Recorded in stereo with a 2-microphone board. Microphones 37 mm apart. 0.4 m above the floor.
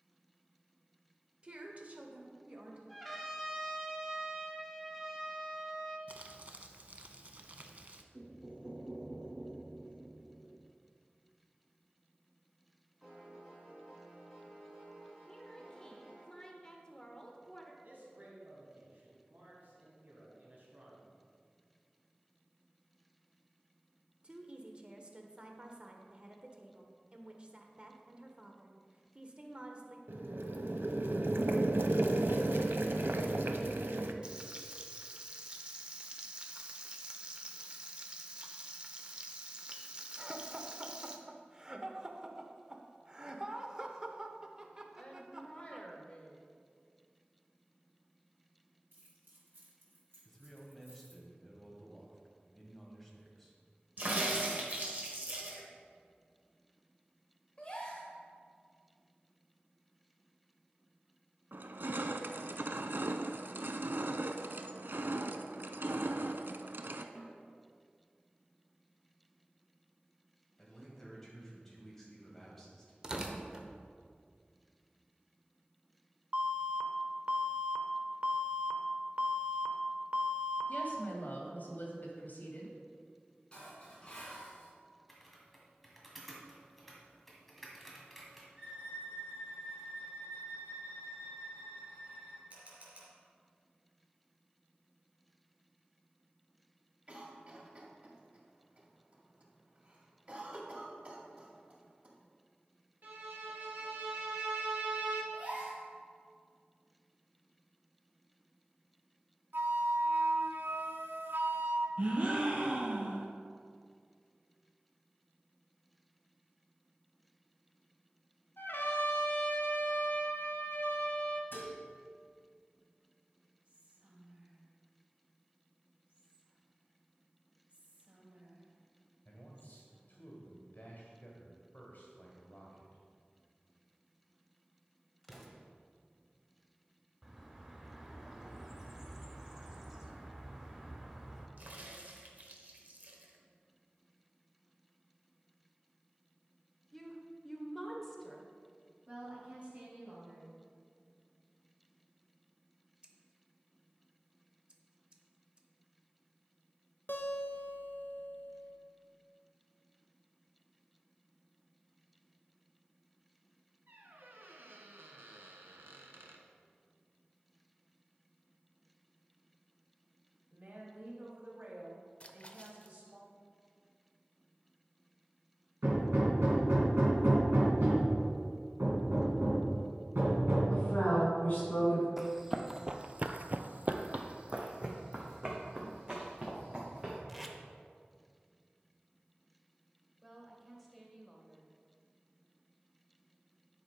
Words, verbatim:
Here to show them the art. Chairs stood side by side at the head of the table, in which sat Beth and her father, feasting modestly. Admire me. The three old men stood at the loft, leaning on their sticks. Yes, my love, Miss Elizabeth proceeded. And once the two of them dashed together and burst like a rocket. You, you monster! Well, I can't stay any longer. The man leaned over the rail and cast a small... A frown which spoke. Well, I can't stay any longer.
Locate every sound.
1.4 s a woman speaking: 30° right (ahead or behind), 1.1 m; by 2.8 s 40° right (ahead or behind), 1.4 m
2.9 s a trumpet: centre (ahead or behind), 1.2 m
6.1 s crumpling: 45° right (ahead or behind), 0.7 m
8.1 s knocking: 30° right (ahead or behind), 2.5 m
13.0 s a piano: centre (ahead or behind), 3.5 m
15.3 s a woman speaking: 20° left (ahead or behind), 0.9 m
17.8 s a man speaking: 55° right (ahead or behind), 2.5 m
24.2 s a woman speaking: 30° right (ahead or behind), 0.9 m
30.1 s boiling: 75° right (ahead or behind), 0.6 m
34.2 s frying: 25° right (ahead or behind), 0.7 m
40.2 s laughter: 20° right (ahead or behind), 0.8 m
45.0 s a woman speaking: 35° left (ahead or behind), 1.2 m
48.9 s keys jangling: 70° right (ahead or behind), 2.5 m
50.2 s a man speaking: 5° left (ahead or behind), 1.9 m
54.0 s a crack: 50° right (ahead or behind), 1.8 m
57.6 s a gasp: 25° left (ahead or behind), 1.6 m
61.5 s crushing: 70° right (ahead or behind), 0.5 m
67.2 s a snare drum: 20° right (ahead or behind), 1.6 m
70.6 s a man speaking: 10° left (ahead or behind), 2.5 m
73.0 s tearing paper: 20° right (ahead or behind), 1.0 m
76.3 s an alarm: 35° right (ahead or behind), 0.9 m
80.7 s a woman speaking: 55° left (ahead or behind), 2 m
83.5 s dishes clattering: 25° left (ahead or behind), 2.5 m
85.1 s typing on a keyboard: centre (ahead or behind), 1.7 m
88.6 s a violin: 25° right (ahead or behind), 2.5 m
92.5 s a camera shutter: 40° right (ahead or behind), 2.5 m
97.1 s a cough: 40° right (ahead or behind), 2.0 m
103.0 s a violin: 55° right (ahead or behind), 2.5 m
105.3 s a gasp: 40° right (ahead or behind), 2 m
109.5 s a flute: 80° right, 0.6 m
112.0 s a gasp: 45° right (ahead or behind), 1.5 m
118.6 s a trumpet: 80° left, 1.0 m
121.5 s dishes clattering: 65° left (ahead or behind), 1.7 m
123.7 s whispering: 40° right (ahead or behind), 1.9 m
129.2 s a man speaking: 50° left (ahead or behind), 1.9 m
135.2 s an explosion: centre (ahead or behind), 1.2 m
137.2 s a bird: 10° right (ahead or behind), 1.5 m
141.6 s a crack: 45° right (ahead or behind), 1.1 m
146.9 s a woman speaking: 5° left (ahead or behind), 0.9 m
149.1 s a woman speaking: 30° right (ahead or behind), 3 m
153.0 s scissors: 30° right (ahead or behind), 0.8 m
157.1 s a guitar: 70° left (ahead or behind), 0.9 m
163.9 s a squeak: 70° right (ahead or behind), 1.0 m
170.5 s a woman speaking: 50° right (ahead or behind), 2.5 m
172.2 s a splash: 35° left (ahead or behind), 0.6 m
175.8 s hammering: 80° right, 2.5 m
180.7 s a woman speaking: 40° left (ahead or behind), 3 m
182.2 s running footsteps: 5° right (ahead or behind), 1.1 m; by 187.2 s 20° right (ahead or behind), 3 m
187.3 s tape being pulled: 5° right (ahead or behind), 0.9 m
190.2 s a woman speaking: 10° right (ahead or behind), 1.8 m